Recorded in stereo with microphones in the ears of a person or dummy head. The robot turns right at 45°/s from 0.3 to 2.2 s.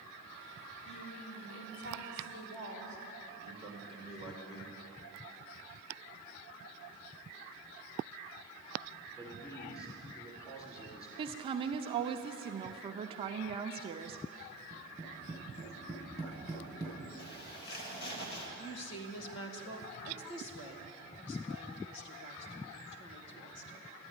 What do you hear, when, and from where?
0.8 s a woman speaking: 30° left, 4 m; by 3.0 s 90° left, 4 m
3.3 s a man speaking: 75° left (ahead or behind), 4.5 m
9.2 s a man speaking: 20° left (ahead or behind), 5.5 m
11.2 s a woman speaking: 30° right (ahead or behind), 0.6 m
14.7 s tapping: 20° left (ahead or behind), 5.5 m
17.2 s a bird: 55° left (ahead or behind), 2.5 m
18.6 s a woman speaking: 70° left (ahead or behind), 2 m